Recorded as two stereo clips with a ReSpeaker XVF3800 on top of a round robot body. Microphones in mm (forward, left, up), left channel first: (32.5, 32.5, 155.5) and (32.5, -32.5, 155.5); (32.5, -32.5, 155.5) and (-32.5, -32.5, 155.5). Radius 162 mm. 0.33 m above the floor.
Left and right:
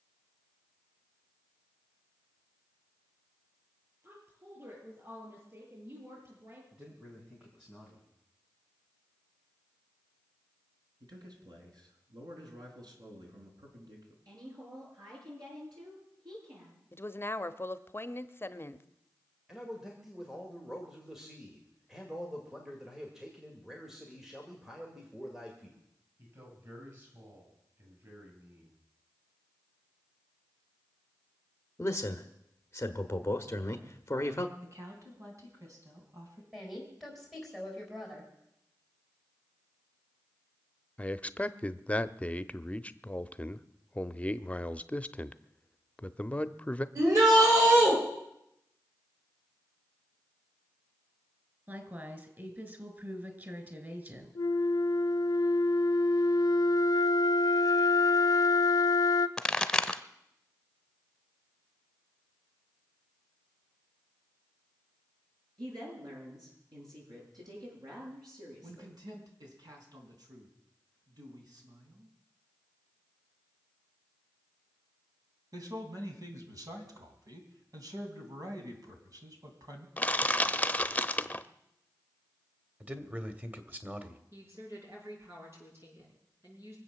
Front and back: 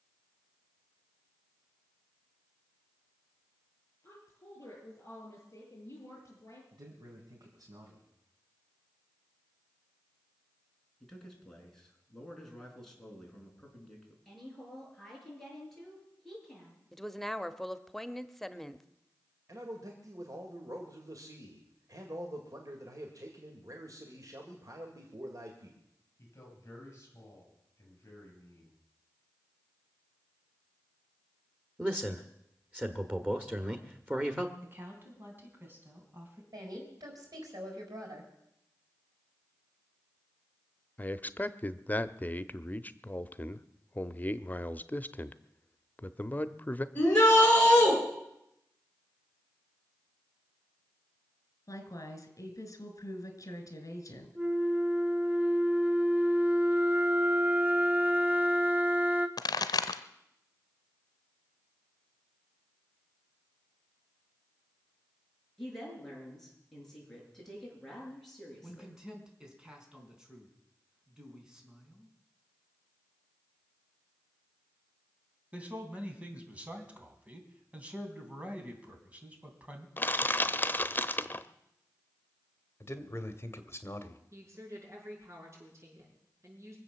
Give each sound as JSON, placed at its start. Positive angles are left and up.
{"t": 4.0, "sound": "a woman speaking", "azimuth_deg": -40, "distance_m": 9.0}
{"t": 6.7, "sound": "a man speaking", "azimuth_deg": -160, "distance_m": 3.0}
{"t": 11.0, "sound": "a man speaking", "azimuth_deg": -85, "distance_m": 4.5}
{"t": 14.2, "sound": "a woman speaking", "azimuth_deg": -85, "distance_m": 8.5}
{"t": 16.9, "sound": "a woman speaking", "azimuth_deg": 80, "distance_m": 1.0}
{"t": 19.5, "sound": "a man speaking", "azimuth_deg": -175, "distance_m": 2.0}
{"t": 26.2, "sound": "a man speaking", "azimuth_deg": -50, "distance_m": 9.5}
{"t": 31.8, "sound": "a man speaking", "azimuth_deg": 125, "distance_m": 1.4}
{"t": 34.6, "sound": "a woman speaking", "azimuth_deg": -125, "distance_m": 4.5}
{"t": 36.5, "sound": "a woman speaking", "azimuth_deg": -175, "distance_m": 4.0}
{"t": 41.0, "sound": "a man speaking", "azimuth_deg": 35, "distance_m": 0.9}
{"t": 47.0, "sound": "a shout", "azimuth_deg": -60, "distance_m": 7.5}
{"t": 51.7, "sound": "a woman speaking", "azimuth_deg": -35, "distance_m": 3.0}
{"t": 54.4, "sound": "a flute", "azimuth_deg": 115, "distance_m": 0.6}
{"t": 59.4, "sound": "a pop", "azimuth_deg": 10, "distance_m": 0.7}
{"t": 65.6, "sound": "a woman speaking", "azimuth_deg": -85, "distance_m": 8.0}
{"t": 68.6, "sound": "a man speaking", "azimuth_deg": -105, "distance_m": 4.5}
{"t": 75.5, "sound": "a man speaking", "azimuth_deg": -115, "distance_m": 3.0}
{"t": 80.0, "sound": "crushing", "azimuth_deg": 35, "distance_m": 0.9}
{"t": 82.8, "sound": "a man speaking", "azimuth_deg": -35, "distance_m": 2.0}
{"t": 84.3, "sound": "a woman speaking", "azimuth_deg": -140, "distance_m": 7.0}